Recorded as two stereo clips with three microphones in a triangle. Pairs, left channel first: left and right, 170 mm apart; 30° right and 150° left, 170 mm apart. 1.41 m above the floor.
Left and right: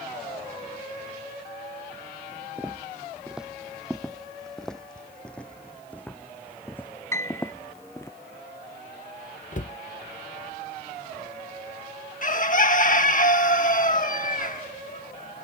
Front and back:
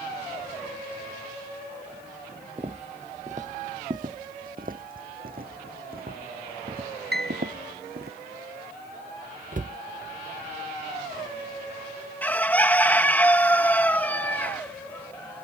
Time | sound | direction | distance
2.6 | footsteps | 170° right | ?
7.1 | a piano | 165° left | ?
9.5 | a cupboard door | 120° left | ?
12.2 | a bird | 50° left | ?